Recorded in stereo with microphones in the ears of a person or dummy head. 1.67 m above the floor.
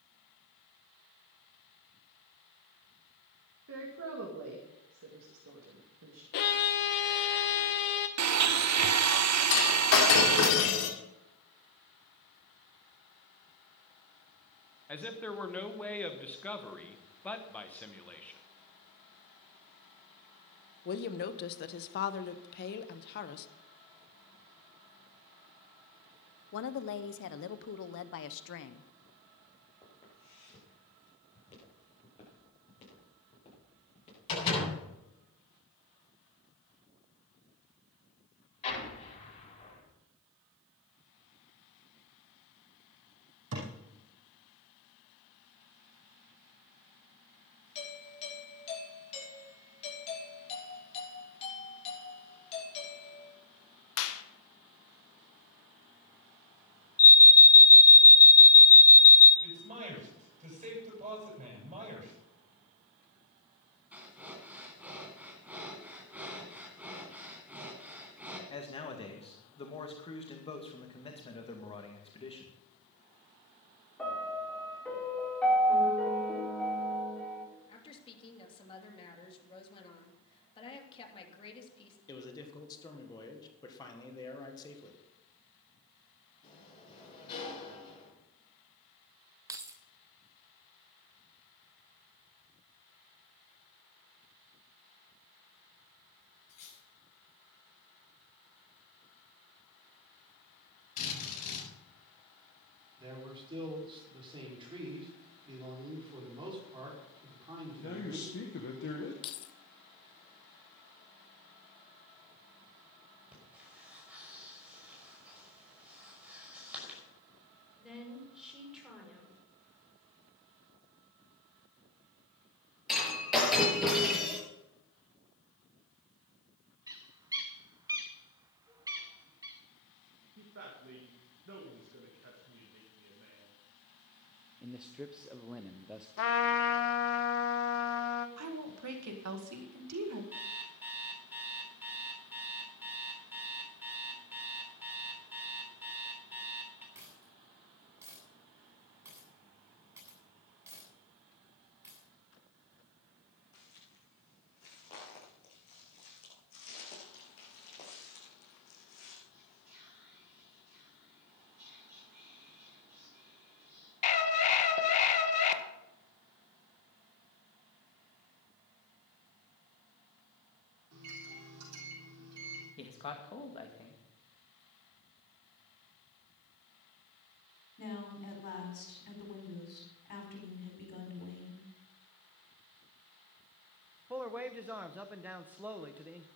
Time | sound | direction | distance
3.7 | a woman speaking | 65° right (ahead or behind) | 2 m
6.3 | a violin | 40° left (ahead or behind) | 0.8 m
8.2 | a blender | 80° right | 0.7 m
9.5 | breaking glass | 65° left (ahead or behind) | 2.5 m
14.9 | a man speaking | 10° left (ahead or behind) | 1.3 m
20.9 | a woman speaking | 50° left (ahead or behind) | 1.0 m
26.5 | a woman speaking | 60° left (ahead or behind) | 0.9 m
29.8 | footsteps | 25° left (ahead or behind) | 7 m
34.3 | a door slam | 30° left (ahead or behind) | 9 m
38.6 | an explosion | 35° left (ahead or behind) | 9.5 m
43.5 | a thud | 60° right (ahead or behind) | 5 m
47.8 | a doorbell | 30° left (ahead or behind) | 6 m
54.0 | a clap | 70° left (ahead or behind) | 1.2 m
57.0 | an alarm | 15° left (ahead or behind) | 3 m
59.4 | a man speaking | 40° right (ahead or behind) | 9 m
63.9 | breathing | 10° right (ahead or behind) | 2.5 m
68.5 | a man speaking | 25° left (ahead or behind) | 2 m
74.0 | a piano | 5° left (ahead or behind) | 5.5 m
77.7 | a woman speaking | 30° left (ahead or behind) | 3 m
82.1 | a man speaking | 20° left (ahead or behind) | 1.7 m
86.4 | a sliding door | 30° left (ahead or behind) | 9 m
89.5 | keys jangling | 20° right (ahead or behind) | 0.9 m
96.5 | cutlery clinking | 35° left (ahead or behind) | 6.5 m
101.0 | a drill | 40° left (ahead or behind) | 8.5 m
103.0 | a man speaking | 30° right (ahead or behind) | 5 m
107.8 | a man speaking | 55° left (ahead or behind) | 1.5 m
109.2 | keys jangling | 25° left (ahead or behind) | 1.1 m
113.3 | breathing | 10° right (ahead or behind) | 5.5 m
117.8 | a woman speaking | 5° right (ahead or behind) | 6 m
122.9 | breaking glass | 5° right (ahead or behind) | 6 m
126.9 | a bird | 15° right (ahead or behind) | 1.2 m
130.4 | a man speaking | 55° right (ahead or behind) | 2.5 m
134.6 | a man speaking | 5° right (ahead or behind) | 0.7 m
136.2 | a trumpet | 55° left (ahead or behind) | 1.0 m
138.4 | a woman speaking | 85° right | 2 m
140.3 | an alarm clock | 15° right (ahead or behind) | 3.5 m
146.9 | a dropped coin | 15° right (ahead or behind) | 8 m
153.5 | footsteps | 20° left (ahead or behind) | 7.5 m
159.3 | whispering | 45° right (ahead or behind) | 2.5 m
164.0 | a scream | 35° left (ahead or behind) | 1.9 m
170.9 | a microwave | 80° right | 3.5 m
172.8 | a man speaking | 30° left (ahead or behind) | 1.8 m
177.8 | a woman speaking | 50° left (ahead or behind) | 4.5 m
184.1 | a man speaking | 5° right (ahead or behind) | 0.8 m